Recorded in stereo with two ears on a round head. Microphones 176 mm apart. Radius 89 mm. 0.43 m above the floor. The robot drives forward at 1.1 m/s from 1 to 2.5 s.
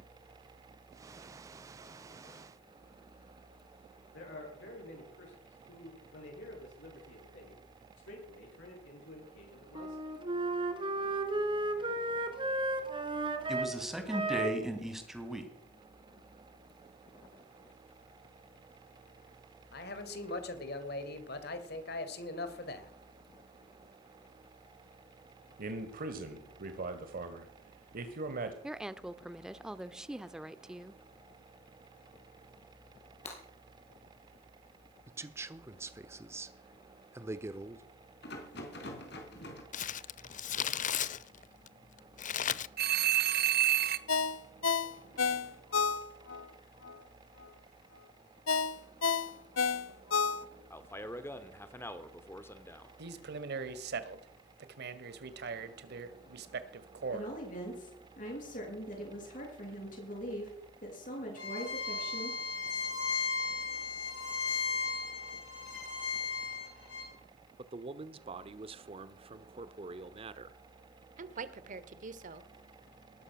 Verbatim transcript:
There are very many persons who, when they hear of this liberty of faith, straightway turn it into an occasion. It was the second day in Easter week. I haven't seen much of the young lady, but I think I have seen enough for that. In prison, replied the farmer. If your mad... Your aunt will permit it, although she has a right to you. The two children's faces, and they get old. I'll fire a gun half an hour before sundown. These preliminaries settled. The commanders retired to their respective corps. At all events, I am certain that it was hard for him to believe that so much wise affection But the woman's body was formed from corporeal matter. I'm quite prepared to do so.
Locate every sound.
4.1 s a man speaking: 75° left (ahead or behind), 9 m
9.8 s a flute: 25° right (ahead or behind), 2 m
13.5 s a man speaking: centre (ahead or behind), 2.5 m
19.7 s a man speaking: 60° left (ahead or behind), 2.5 m
25.6 s a man speaking: 50° right (ahead or behind), 1.7 m
28.6 s a woman speaking: 5° right (ahead or behind), 0.7 m
33.2 s breaking glass: 35° left (ahead or behind), 4 m
35.1 s a man speaking: 15° right (ahead or behind), 1.0 m
38.2 s a rattle: 60° left (ahead or behind), 3.5 m
39.7 s crumpling: 45° left (ahead or behind), 0.5 m
42.8 s a phone ringing: 55° right (ahead or behind), 1.1 m
44.1 s a ringtone: 80° left, 1.0 m
50.7 s a man speaking: 15° left (ahead or behind), 1.3 m
53.0 s a man speaking: 60° right (ahead or behind), 1.8 m
57.1 s a woman speaking: 45° left (ahead or behind), 8 m
61.4 s a violin: 80° left, 6.5 m
67.6 s a man speaking: 30° right (ahead or behind), 1.0 m
71.2 s a woman speaking: 45° right (ahead or behind), 1.3 m